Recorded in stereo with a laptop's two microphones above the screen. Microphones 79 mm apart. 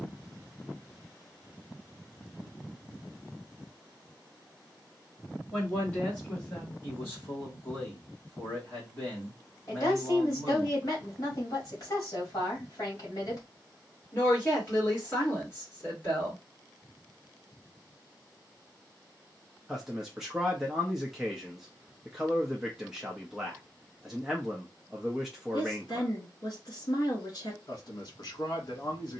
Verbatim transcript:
When one danced with them. He was full of glee, for it had been It many does seem as though he had met with nothing but success so far, Frank admitted. Nor yet Lily's silence, said Belle. Custom has prescribed that on these occasions, the color of the victim shall be black, as an emblem of the wished-for rainbow. This, then, was the smile which had... Custom has prescribed that on these occasions...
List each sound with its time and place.
5.5 s a woman speaking: 20° left (ahead or behind), 2 m
6.8 s a man speaking: 25° left (ahead or behind), 1.9 m
9.7 s a woman speaking: 45° left (ahead or behind), 2.5 m
14.1 s a woman speaking: 30° left (ahead or behind), 2.5 m
19.7 s a man speaking: 5° right (ahead or behind), 0.6 m
25.5 s a woman speaking: 55° left (ahead or behind), 2.5 m
27.7 s a man speaking: 60° left (ahead or behind), 2 m